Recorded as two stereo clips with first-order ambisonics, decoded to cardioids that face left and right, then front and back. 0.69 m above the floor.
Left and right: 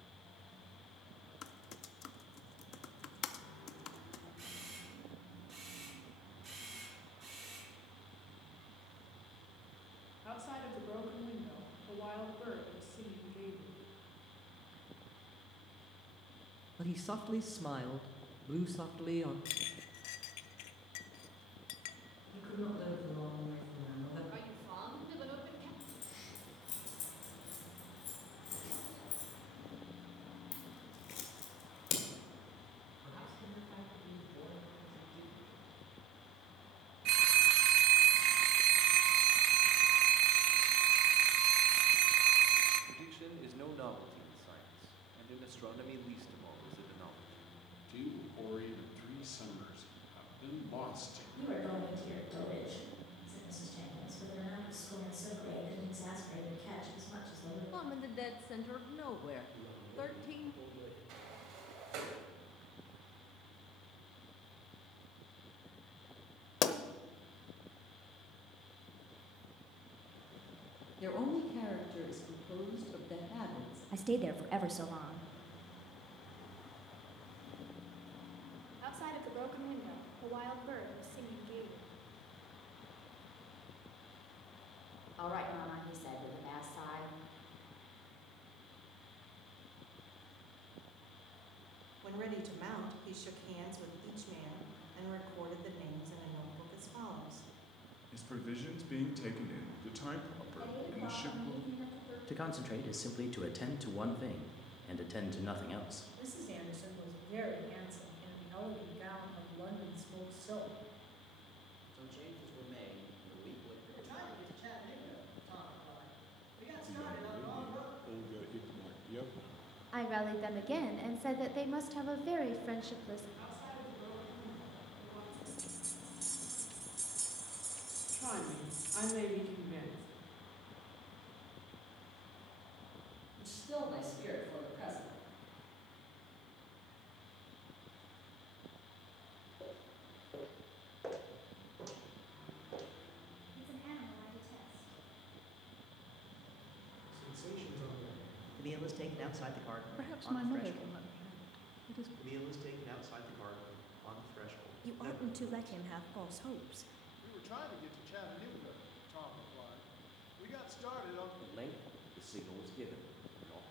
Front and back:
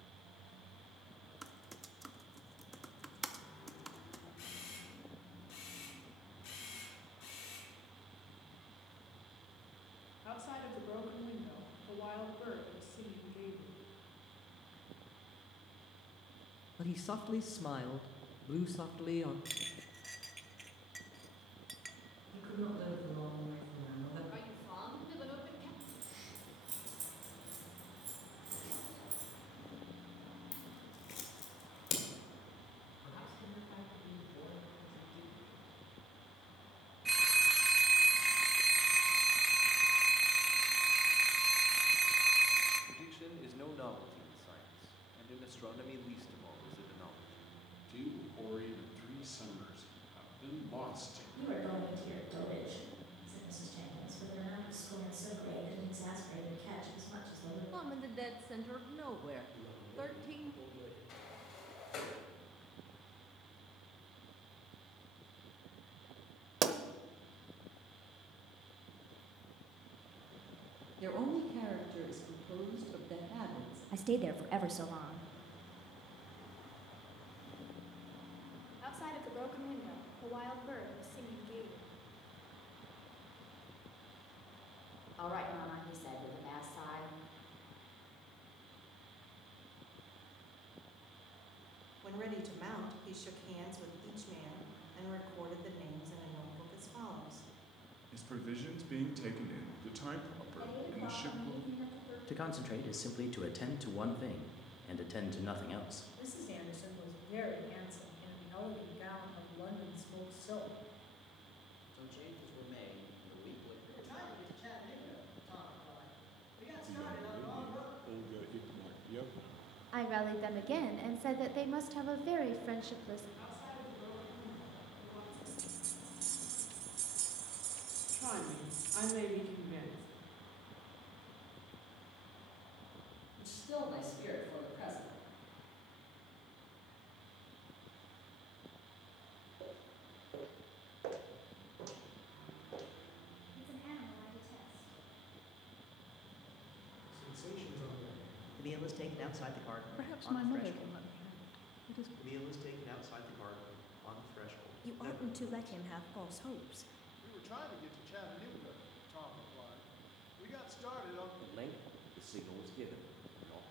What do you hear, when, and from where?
1.4 s typing on a keyboard: 105° left, 0.5 m
4.4 s a camera shutter: 25° right, 4.5 m
10.2 s a woman speaking: 15° left, 2 m
16.8 s a man speaking: 10° right, 0.5 m
19.4 s a clink: 95° left, 0.5 m
22.3 s a woman speaking: 170° left, 6 m
24.3 s a woman speaking: 70° right, 2 m
25.8 s keys jangling: 135° left, 5.5 m
30.5 s scissors: 50° left, 2.0 m
33.0 s a man speaking: straight ahead, 5 m
37.0 s a phone ringing: 105° right, 0.7 m
42.9 s a man speaking: 75° right, 1.0 m
47.9 s a man speaking: 85° left, 1.8 m
51.4 s a woman speaking: straight behind, 5 m
57.7 s a woman speaking: 110° left, 0.6 m
59.5 s a man speaking: 120° right, 2 m
61.1 s a sliding door: 55° right, 2 m
66.6 s a pop: 130° left, 0.6 m
71.0 s a woman speaking: 150° left, 1.0 m
73.9 s a woman speaking: 150° right, 0.5 m
78.8 s a woman speaking: 80° right, 1.5 m
85.2 s a woman speaking: 55° left, 2.5 m
92.0 s a woman speaking: 115° right, 1.9 m
98.1 s a man speaking: 165° left, 1.0 m
100.6 s a woman speaking: 25° left, 3.5 m
102.3 s a man speaking: 25° left, 0.7 m
106.2 s a woman speaking: 35° right, 2.5 m
111.9 s a man speaking: 20° right, 2 m
113.8 s a man speaking: 85° right, 6 m
116.9 s a man speaking: 170° right, 0.7 m
119.9 s a woman speaking: 165° right, 0.8 m
123.4 s a woman speaking: 80° right, 5.5 m
125.3 s a bell: 170° right, 0.6 m
128.1 s a woman speaking: 155° right, 2.0 m
133.4 s a man speaking: 10° right, 5 m
139.6 s footsteps: 165° left, 2.5 m; by 142.9 s 110° right, 1.3 m
143.6 s a woman speaking: 125° right, 1.4 m
147.1 s a man speaking: 60° right, 2 m
148.6 s a man speaking: 15° right, 1.0 m
150.0 s a woman speaking: 10° right, 0.7 m
152.2 s a man speaking: 40° right, 1.7 m
154.8 s a woman speaking: 70° right, 0.7 m
157.2 s a man speaking: 65° left, 1.2 m
161.4 s a man speaking: 170° right, 0.8 m